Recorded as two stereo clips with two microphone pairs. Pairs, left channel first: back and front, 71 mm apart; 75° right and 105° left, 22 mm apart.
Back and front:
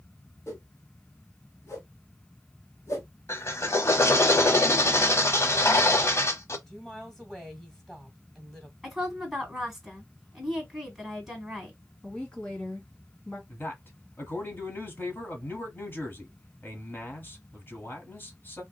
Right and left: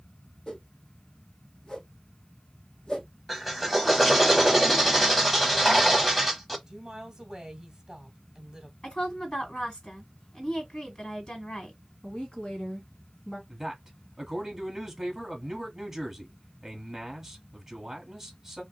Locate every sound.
0.5 s a whoosh: 130° right, 1.9 m
3.3 s a drill: 165° right, 1.0 m
6.7 s a woman speaking: 90° left, 1.6 m
8.8 s a woman speaking: 90° right, 2 m
12.0 s a woman speaking: 110° right, 2 m
13.5 s a man speaking: 160° left, 1.6 m